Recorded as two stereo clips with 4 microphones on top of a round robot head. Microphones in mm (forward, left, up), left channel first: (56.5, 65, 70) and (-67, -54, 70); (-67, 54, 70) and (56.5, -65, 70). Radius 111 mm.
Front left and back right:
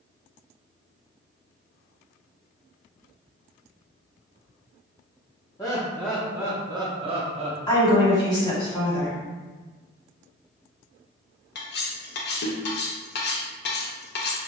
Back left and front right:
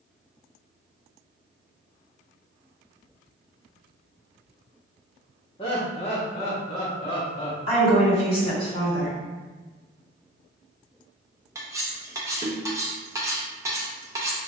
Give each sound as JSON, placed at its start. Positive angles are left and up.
{"t": 5.6, "sound": "laughter", "azimuth_deg": 95, "distance_m": 0.9}
{"t": 7.7, "sound": "a woman speaking", "azimuth_deg": 95, "distance_m": 1.8}
{"t": 11.6, "sound": "cutlery clinking", "azimuth_deg": 30, "distance_m": 0.6}